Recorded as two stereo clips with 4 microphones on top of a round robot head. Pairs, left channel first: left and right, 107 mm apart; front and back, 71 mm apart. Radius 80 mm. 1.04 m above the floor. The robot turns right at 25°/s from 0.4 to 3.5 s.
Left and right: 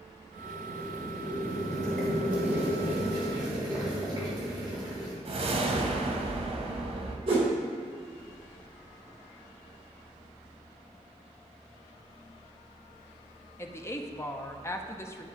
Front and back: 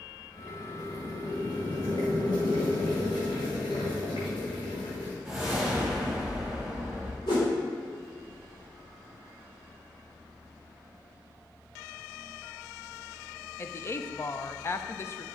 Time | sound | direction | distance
0.4 | boiling | 105° right | 2.0 m
5.2 | a whoosh | 100° right | 1.1 m
7.3 | a whoosh | 45° right | 2 m
13.6 | a woman speaking | 35° left | 0.6 m